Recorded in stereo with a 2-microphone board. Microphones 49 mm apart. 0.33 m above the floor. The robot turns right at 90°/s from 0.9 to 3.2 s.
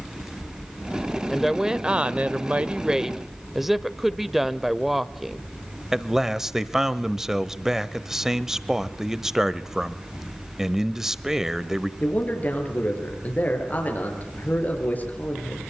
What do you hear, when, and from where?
1.3 s a woman speaking: centre (ahead or behind), 0.9 m; by 5.5 s 5° right (ahead or behind), 0.9 m
5.9 s a man speaking: 10° right (ahead or behind), 1.2 m
12.0 s a man speaking: 35° left (ahead or behind), 7 m